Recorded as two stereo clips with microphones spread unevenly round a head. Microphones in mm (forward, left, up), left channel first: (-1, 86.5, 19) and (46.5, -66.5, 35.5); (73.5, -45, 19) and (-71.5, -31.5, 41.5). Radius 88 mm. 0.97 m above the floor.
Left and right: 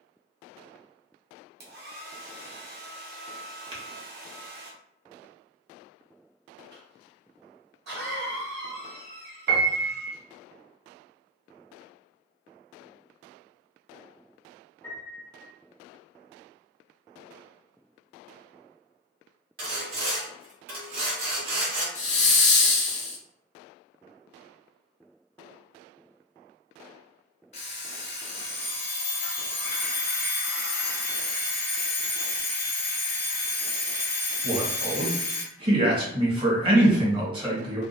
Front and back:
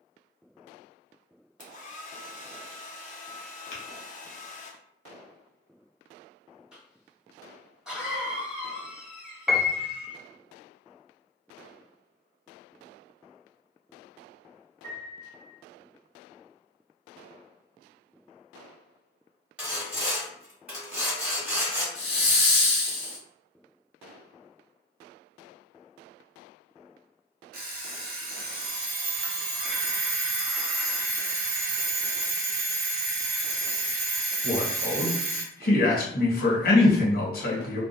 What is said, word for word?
Well, he asked me for anything outside the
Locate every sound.
1.6 s a hair dryer: 45° right, 0.7 m
3.7 s tapping: 15° right, 1.0 m
6.7 s a cough: 95° right, 1.4 m
9.5 s a piano: 90° right, 0.6 m
14.8 s a piano: 175° right, 1.1 m
19.6 s sawing: 110° right, 1.3 m
21.9 s a hiss: 55° left, 0.6 m
27.5 s an alarm clock: 165° left, 0.5 m
34.4 s a man speaking: 10° right, 1.3 m